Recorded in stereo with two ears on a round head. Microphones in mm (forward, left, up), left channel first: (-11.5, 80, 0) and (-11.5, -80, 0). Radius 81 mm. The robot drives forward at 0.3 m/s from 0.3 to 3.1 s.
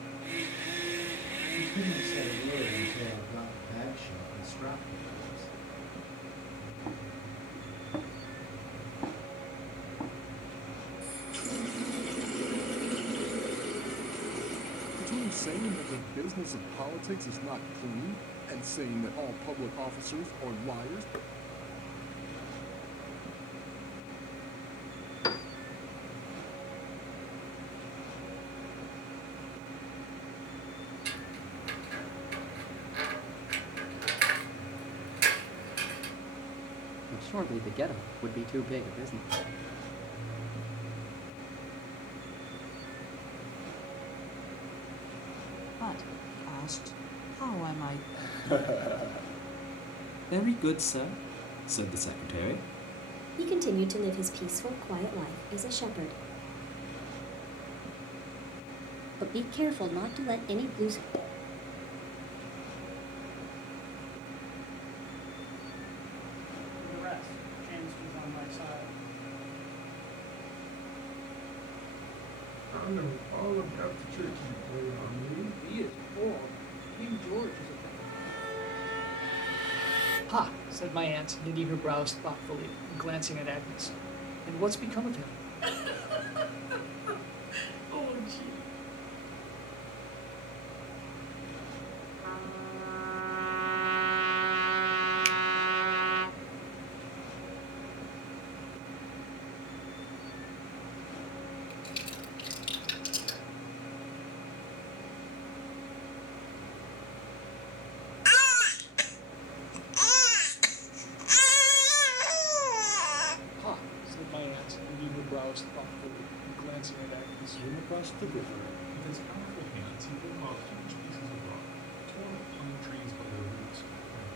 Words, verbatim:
He couldn't say a word until I got the bag shot and strapped the bags. Between saying that the business of politics is not clean and saying that all public officers are liars, surely the ghetto would be too big a business. But asked, how am I? Very good, sir, said the secretary. He continued to live his peaceful, quiet life as a shepherd. But be careful not to let any blues... All of Doctor Church is playing on me. He is poor. King George is a... Ha, said my aunt, knitting her brows thoughtfully and glancing at Agnes. And what's become of him? Oh, gee. Thoughtfully and glancing at Agnes. Swim across the river. With his powerful hands, he broke off huge pieces of rock, tore up pine trees by their roots, and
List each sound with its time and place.
1.6 s a man speaking: 60° left (ahead or behind), 2 m; by 5.5 s 55° left (ahead or behind), 2.5 m
6.5 s footsteps: 30° right (ahead or behind), 2.5 m; by 10.9 s 30° left (ahead or behind), 4 m
11.0 s a running tap: centre (ahead or behind), 2 m
15.0 s a man speaking: 10° right (ahead or behind), 0.6 m
21.1 s knocking: 40° left (ahead or behind), 0.9 m
25.2 s a piano: 20° left (ahead or behind), 0.6 m
31.1 s scissors: 65° right (ahead or behind), 2.5 m
37.1 s a man speaking: centre (ahead or behind), 1.2 m
39.3 s a bell: 45° right (ahead or behind), 5 m
45.8 s a woman speaking: 20° left (ahead or behind), 0.9 m
48.1 s laughter: 25° left (ahead or behind), 1.2 m
50.3 s a man speaking: 35° left (ahead or behind), 1.1 m
53.4 s a woman speaking: 25° right (ahead or behind), 1.8 m
59.2 s a woman speaking: 25° right (ahead or behind), 1.2 m
61.1 s a pop: 40° left (ahead or behind), 1.1 m
66.8 s a man speaking: 15° right (ahead or behind), 4.5 m
72.7 s a man speaking: 65° right (ahead or behind), 4.5 m
75.5 s a woman speaking: 50° left (ahead or behind), 1.9 m
78.0 s a squeak: 25° right (ahead or behind), 3.5 m
80.3 s a man speaking: 5° right (ahead or behind), 1.8 m
85.6 s a giggle: 30° right (ahead or behind), 6 m
92.2 s a trumpet: 30° right (ahead or behind), 6 m
95.2 s a finger snap: 35° right (ahead or behind), 0.6 m
101.7 s a crack: 30° left (ahead or behind), 2.5 m
108.2 s a baby crying: 15° left (ahead or behind), 0.9 m
113.6 s a man speaking: 30° left (ahead or behind), 1.3 m
117.4 s a man speaking: 40° left (ahead or behind), 1.0 m
118.9 s a man speaking: 30° right (ahead or behind), 5 m